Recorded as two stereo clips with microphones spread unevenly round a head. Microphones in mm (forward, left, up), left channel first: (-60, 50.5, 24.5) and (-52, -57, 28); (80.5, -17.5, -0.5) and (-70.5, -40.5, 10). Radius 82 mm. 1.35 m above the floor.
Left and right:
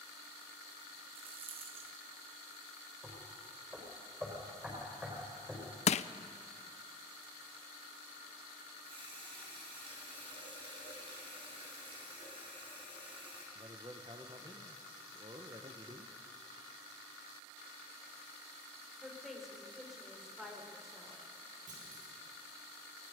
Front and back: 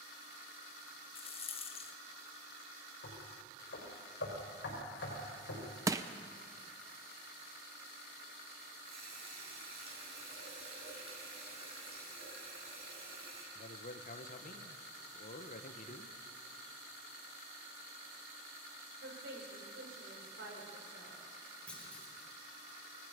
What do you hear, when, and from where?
1.1 s a rattle: 40° right, 1.2 m
3.0 s knocking: 5° right, 5.5 m
5.9 s crushing: 115° left, 0.5 m
8.9 s a running tap: 120° right, 7 m
13.6 s a man speaking: 25° right, 1.4 m
19.0 s a woman speaking: 175° right, 5 m
21.7 s a clunk: 75° right, 5.5 m